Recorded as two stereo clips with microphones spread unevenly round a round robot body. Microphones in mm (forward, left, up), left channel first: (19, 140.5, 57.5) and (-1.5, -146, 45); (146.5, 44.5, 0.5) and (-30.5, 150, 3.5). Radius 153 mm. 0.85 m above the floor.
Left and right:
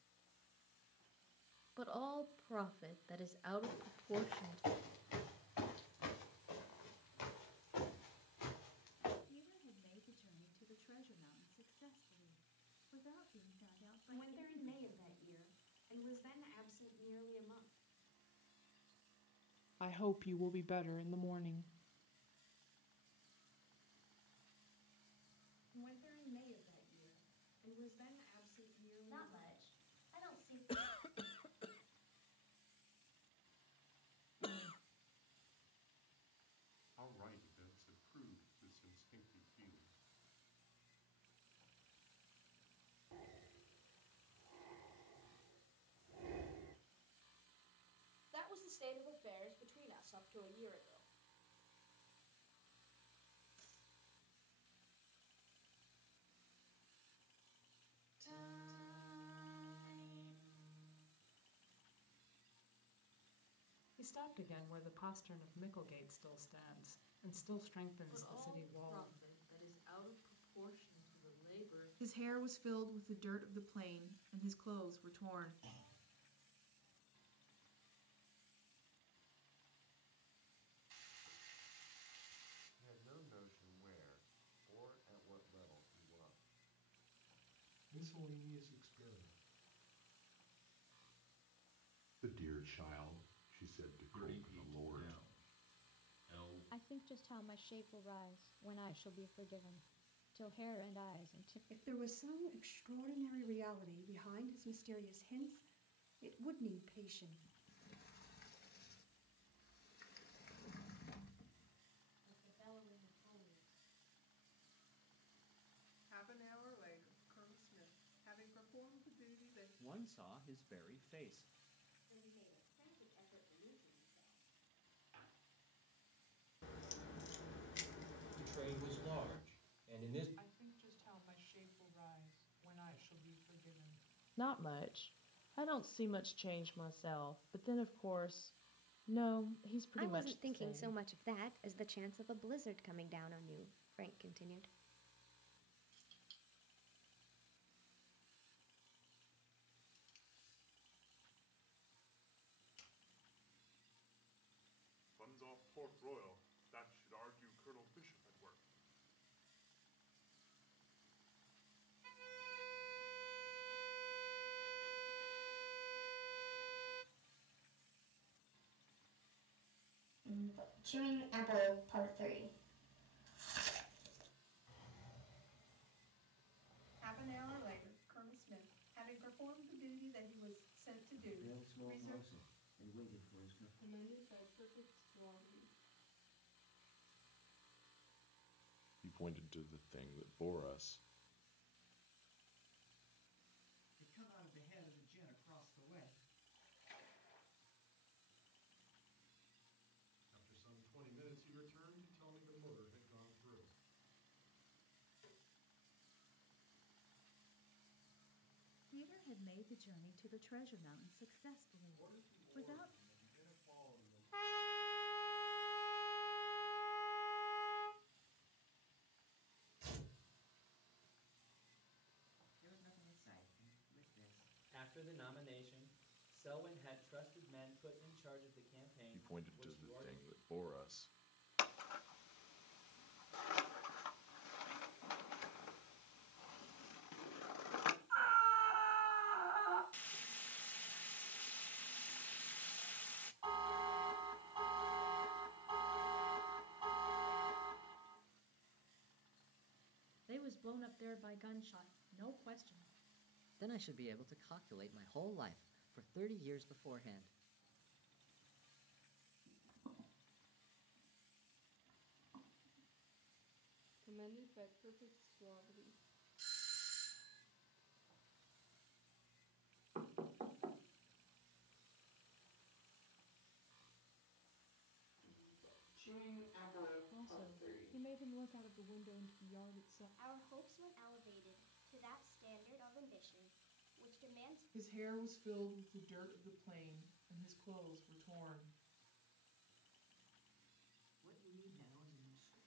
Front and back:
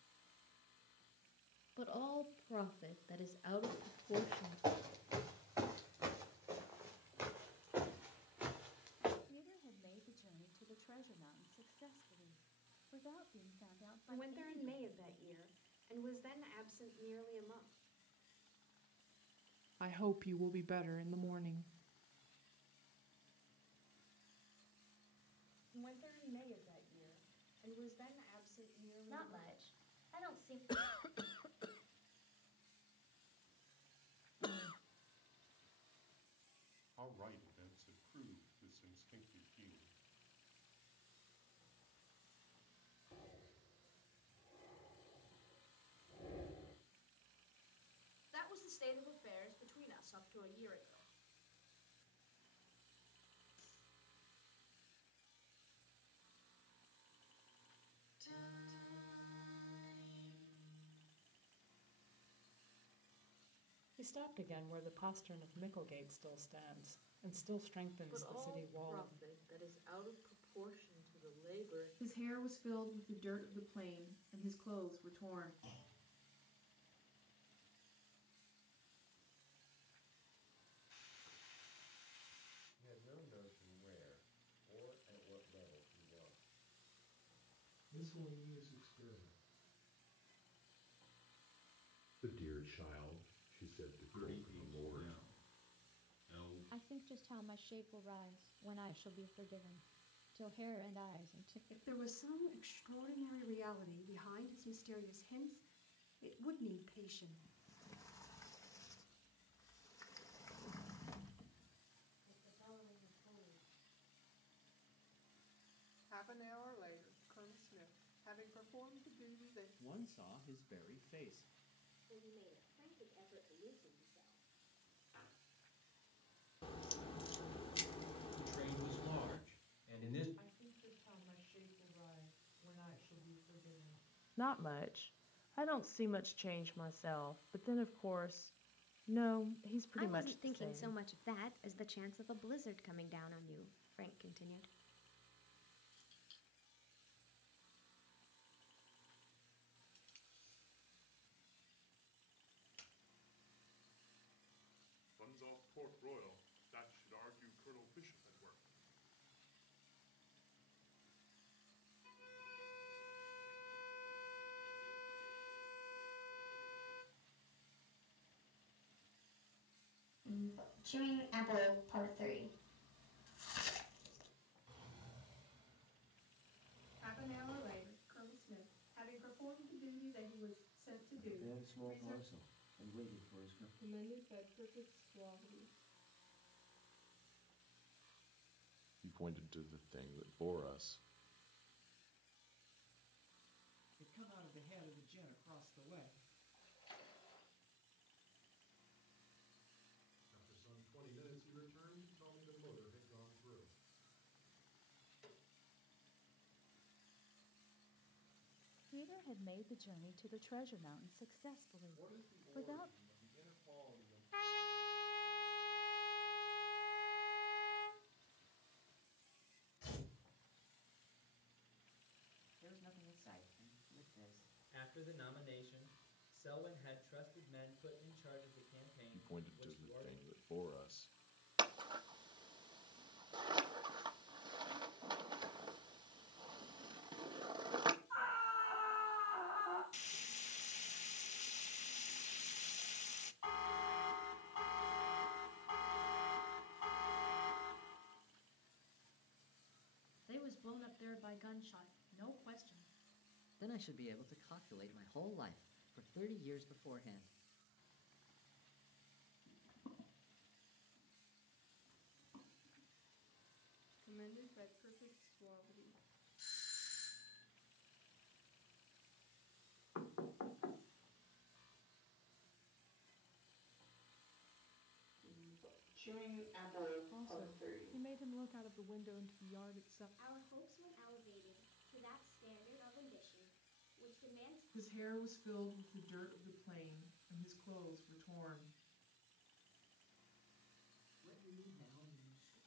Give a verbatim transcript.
But all profit that is out of proportion, Peter had made the journey to the treasure mountain successfully, without being found out by He went there in May of that year, and was then absent nearly a month. I hope you will be better in the morning. He went there in May of that year, and was then absent nearly Not a month. much. I don't see... How right events had proved this instinctive feeling. That was the state of affairs between us up to a year ago. He stopped again where the postern of Micklegate still stands, and still strengthens but the city wall. All profit that is out of proportion to the labor. His hair was filled with the dirt of the plain, and his clothes were torn. He had no notion where, or at what level he was. Miscellaneous experiment. The dear child, she said to Colt and the Lord. I think just how my shape will rise when I shall be forgiven, till hair and eyes and tip. If there was some extraordinary reality behind his mysterious hints, it would need patience. Like the bellowing of wolves. Half an hour later, Colonel Smith, having performed the duty that one saw his very face. Then he made a frantic effort to loosen himself. The train was large, and in this I think just how my shape will rise when I shall be forgiven. Not much. I don't see much change myself, but then of course, no, he's pretty much the same. I wasn't thinking so much of that as the chance of a blizzard coming down on you, Frank continued. Fun's off Port Royal. That should argue Colonel Bishop at work. Chewing Apple Part three. Half an hour later, Colonel Smith, having performed the duty that he was sent to do, prepared a small reserved... parcel and waited for his coming. Commended by perfect suavity. He pointed to the thing that bore us. It come out of the head of the gin across the way. After some twenty minutes, he returned to tell me the motor had gone through. Peter had made the journey to the treasure mountain successfully. What is the without origin of the inequality of... There was nothing in sight, and with this... After the nomination, Selwyn had trusted men put in charge of the campaign. He pointed to the thing that bore us. They was blown up there by gunshot, no question. Then I should be able to calculate my whole life for thirty years beforehand. Commended by perfect suavity. Chewing Apple also, he made him look out of the window into the yard itself. Our hopes when elevated to that standard of ambition which demands... His hair was filled with the dirt of the plain, and his clothes were torn. What you need now is a new school.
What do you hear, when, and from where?
1.8 s a woman speaking: 10° right, 1.1 m
3.6 s footsteps: 80° left, 7 m; by 9.2 s 65° left, 4.5 m
9.3 s a woman speaking: 40° left, 1.9 m
14.1 s a woman speaking: 65° left, 3.5 m
19.8 s a woman speaking: 145° left, 0.5 m
25.7 s a woman speaking: 40° left, 4 m
29.1 s a woman speaking: 65° left, 6 m
30.7 s a cough: 20° left, 0.6 m
37.0 s a man speaking: 90° left, 2.5 m
43.1 s breathing: 100° right, 0.9 m
48.3 s a woman speaking: 25° right, 2.5 m
53.6 s a dropped coin: 45° right, 4.5 m
58.2 s singing: 15° right, 4 m
64.0 s a woman speaking: 100° left, 1.3 m
68.1 s a woman speaking: 70° left, 3.5 m
72.0 s a woman speaking: 115° right, 1.6 m
75.6 s a clunk: 55° right, 6 m
80.9 s frying: 90° right, 6 m
82.8 s a man speaking: 95° right, 2.5 m
87.9 s a man speaking: 85° right, 6 m
92.2 s a man speaking: 85° right, 1.6 m
94.1 s a man speaking: 75° right, 8.5 m
96.7 s a woman speaking: 140° left, 0.6 m
101.7 s a woman speaking: 35° right, 1.9 m
107.5 s a sliding door: 40° left, 1.3 m
112.2 s a woman speaking: 75° right, 7 m
116.1 s a woman speaking: 40° left, 2.5 m
119.8 s a man speaking: 5° right, 1.1 m
122.1 s a woman speaking: 75° left, 3 m
125.1 s a squeak: 75° right, 3.5 m
126.6 s a crack: 35° left, 1.5 m
128.4 s a man speaking: 25° right, 4.5 m
130.4 s a woman speaking: 95° right, 2.5 m
134.4 s a woman speaking: 30° left, 0.6 m
140.0 s a woman speaking: 40° right, 0.7 m
145.9 s keys jangling: 60° right, 4 m
149.9 s tape being pulled: 50° left, 5 m
155.2 s a man speaking: straight ahead, 2.5 m
162.0 s a violin: 95° right, 0.7 m
170.2 s chewing: 50° right, 1.5 m
174.7 s a drawer: 80° left, 3.5 m
177.0 s a woman speaking: 80° right, 5.5 m
181.2 s a man speaking: 45° left, 5.5 m
183.8 s a woman speaking: 90° left, 7 m
189.0 s a man speaking: 125° left, 0.6 m
194.0 s a man speaking: 90° left, 6.5 m
196.5 s a splash: 35° left, 5.5 m
200.3 s a man speaking: 65° right, 8.5 m
205.2 s a snare drum: 60° left, 5.5 m
208.9 s a woman speaking: 40° left, 1.0 m
211.9 s a man speaking: 90° left, 4.5 m
214.3 s a trumpet: 5° left, 1.6 m
219.8 s tearing paper: 65° right, 4.5 m
222.6 s a man speaking: 50° left, 5.5 m
224.7 s a man speaking: 5° right, 3 m
229.1 s a man speaking: 5° right, 0.9 m
231.6 s scissors: 80° left, 0.7 m
238.1 s a scream: 105° right, 1.7 m
239.9 s frying: straight ahead, 0.8 m
243.4 s a buzzer: 20° right, 2.5 m
250.3 s a woman speaking: 45° right, 1.7 m
253.6 s a man speaking: 50° right, 0.7 m
259.5 s footsteps: 55° right, 2.0 m; by 262.9 s 70° right, 4 m
264.0 s a woman speaking: 25° right, 1.5 m
266.4 s a doorbell: 65° right, 8.5 m
269.9 s knocking: 30° right, 1.6 m
275.2 s chewing: 55° left, 6.5 m
277.1 s a woman speaking: 45° left, 0.9 m
280.2 s a woman speaking: 75° right, 2 m
284.7 s a woman speaking: 35° right, 4.5 m
291.2 s a man speaking: 70° right, 7.5 m